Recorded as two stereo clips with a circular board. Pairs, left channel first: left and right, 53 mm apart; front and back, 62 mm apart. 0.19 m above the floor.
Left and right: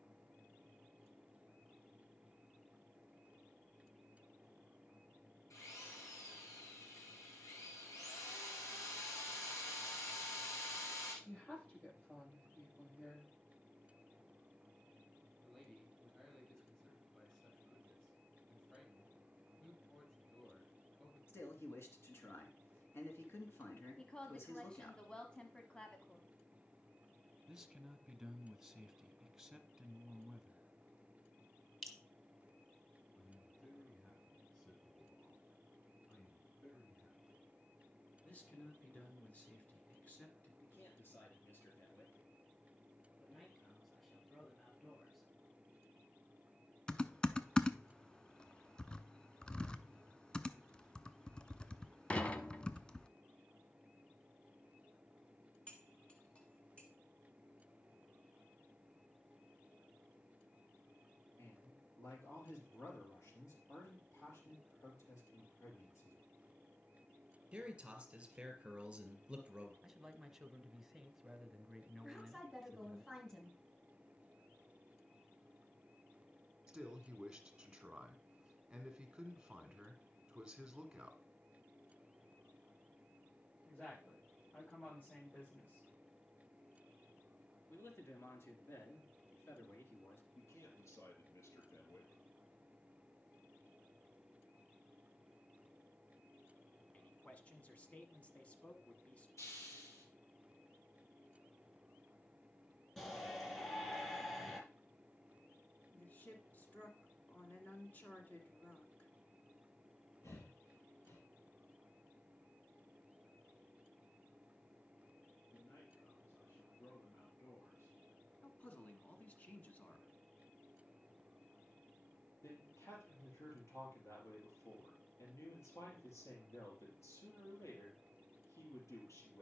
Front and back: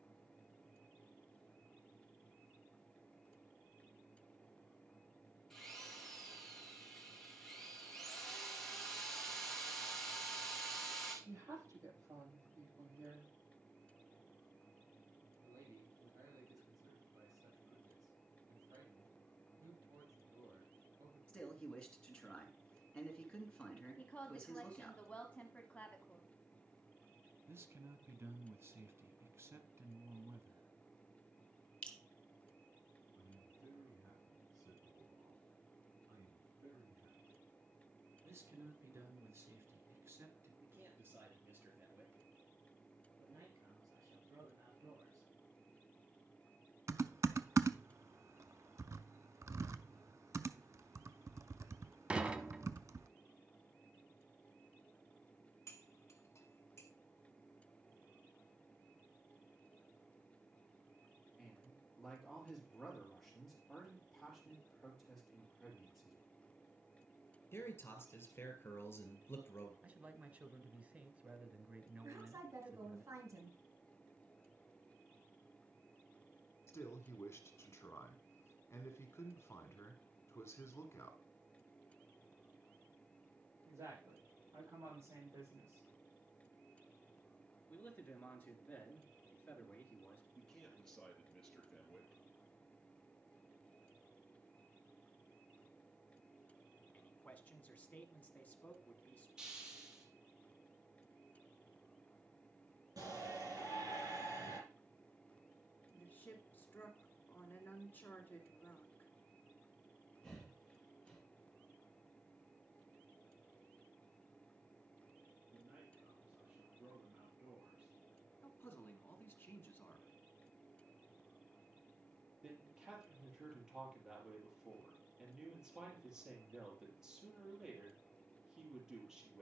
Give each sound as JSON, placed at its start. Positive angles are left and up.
{"t": 5.5, "sound": "a drill", "azimuth_deg": 85, "distance_m": 3.5}
{"t": 11.2, "sound": "a woman speaking", "azimuth_deg": 155, "distance_m": 8.5}
{"t": 15.4, "sound": "a man speaking", "azimuth_deg": 165, "distance_m": 4.0}
{"t": 21.3, "sound": "a man speaking", "azimuth_deg": 70, "distance_m": 2.5}
{"t": 24.0, "sound": "a woman speaking", "azimuth_deg": 40, "distance_m": 1.1}
{"t": 27.5, "sound": "a man speaking", "azimuth_deg": -170, "distance_m": 1.3}
{"t": 31.8, "sound": "dripping", "azimuth_deg": 15, "distance_m": 1.3}
{"t": 33.1, "sound": "a man speaking", "azimuth_deg": 165, "distance_m": 5.0}
{"t": 38.2, "sound": "a man speaking", "azimuth_deg": 145, "distance_m": 3.0}
{"t": 40.6, "sound": "a man speaking", "azimuth_deg": 130, "distance_m": 4.0}
{"t": 43.2, "sound": "a man speaking", "azimuth_deg": 175, "distance_m": 3.5}
{"t": 46.9, "sound": "typing on a keyboard", "azimuth_deg": 160, "distance_m": 0.5}
{"t": 52.1, "sound": "dishes clattering", "azimuth_deg": 125, "distance_m": 0.8}
{"t": 55.7, "sound": "cutlery clinking", "azimuth_deg": 30, "distance_m": 1.6}
{"t": 61.4, "sound": "a man speaking", "azimuth_deg": 85, "distance_m": 4.5}
{"t": 67.5, "sound": "a man speaking", "azimuth_deg": -25, "distance_m": 2.0}
{"t": 69.8, "sound": "a man speaking", "azimuth_deg": -165, "distance_m": 1.0}
{"t": 72.0, "sound": "a woman speaking", "azimuth_deg": 175, "distance_m": 2.5}
{"t": 76.7, "sound": "a man speaking", "azimuth_deg": -15, "distance_m": 1.8}
{"t": 83.6, "sound": "a woman speaking", "azimuth_deg": 150, "distance_m": 7.0}
{"t": 87.7, "sound": "a man speaking", "azimuth_deg": 60, "distance_m": 2.5}
{"t": 90.3, "sound": "a man speaking", "azimuth_deg": 80, "distance_m": 3.0}
{"t": 96.9, "sound": "a man speaking", "azimuth_deg": 45, "distance_m": 1.3}
{"t": 99.4, "sound": "a hiss", "azimuth_deg": 105, "distance_m": 3.0}
{"t": 103.0, "sound": "a shout", "azimuth_deg": 175, "distance_m": 5.5}
{"t": 105.9, "sound": "a woman speaking", "azimuth_deg": 45, "distance_m": 2.5}
{"t": 110.2, "sound": "breathing", "azimuth_deg": 80, "distance_m": 3.0}
{"t": 115.5, "sound": "a man speaking", "azimuth_deg": 120, "distance_m": 3.5}
{"t": 118.4, "sound": "a man speaking", "azimuth_deg": 40, "distance_m": 1.6}
{"t": 122.4, "sound": "a man speaking", "azimuth_deg": 100, "distance_m": 4.0}